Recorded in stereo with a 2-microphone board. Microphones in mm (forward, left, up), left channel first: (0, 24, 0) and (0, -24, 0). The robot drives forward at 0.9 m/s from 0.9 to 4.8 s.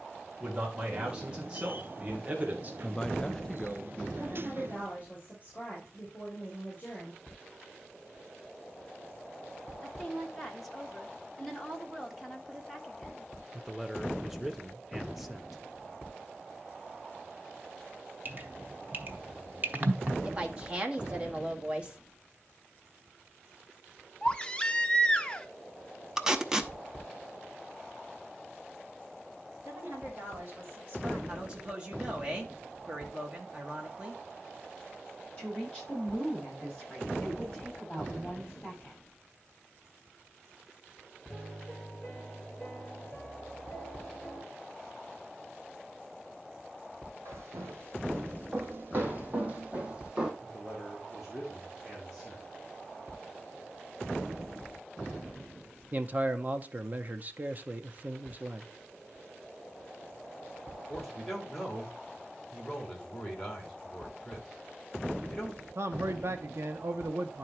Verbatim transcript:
Would not my absence itself be an evidence? I might have to go. seven hundred dollars was subscribed before the meeting adjourned. A thing like that is over, and then all the world cannot put it back again. But the letter was written and sent. If I can, he said in a low voice. seven hundred dollars was subscribed. I don't suppose you know, eh? Queried Logan, ironically. To reach the moon at this rate, it will take about one second. The letter was written and sent. The entire monster measured scarcely a finger's length. Of course, we don't know. He rolled his worried eyes toward Chris. We don't. Tom hurried back again over the woodpile.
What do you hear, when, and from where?
0.4 s a man speaking: 20° right (ahead or behind), 3.5 m; by 2.7 s 35° right (ahead or behind), 2.0 m
2.8 s a man speaking: 15° left (ahead or behind), 0.5 m; by 4.1 s 5° left (ahead or behind), 1.1 m
4.2 s a woman speaking: 40° left (ahead or behind), 4 m; by 7.2 s 35° left (ahead or behind), 4 m
9.8 s a woman speaking: 5° left (ahead or behind), 1.6 m
13.5 s a man speaking: 5° right (ahead or behind), 0.6 m
18.2 s dripping: 45° right (ahead or behind), 1.0 m
20.2 s a woman speaking: 20° right (ahead or behind), 1.4 m
24.2 s a baby crying: 20° left (ahead or behind), 0.6 m
26.2 s tape being pulled: 10° right (ahead or behind), 0.8 m
29.6 s a woman speaking: 35° right (ahead or behind), 3 m
31.3 s a man speaking: 20° right (ahead or behind), 1.8 m
35.4 s a woman speaking: 20° left (ahead or behind), 6.5 m
41.3 s a piano: 10° left (ahead or behind), 6.5 m
47.2 s footsteps: 60° right (ahead or behind), 2.5 m; by 50.3 s 20° right (ahead or behind), 1.9 m
50.4 s a man speaking: 5° left (ahead or behind), 1.9 m
55.9 s a man speaking: 35° right (ahead or behind), 0.7 m
60.9 s a man speaking: 10° left (ahead or behind), 2.5 m
65.8 s a man speaking: 65° right (ahead or behind), 0.6 m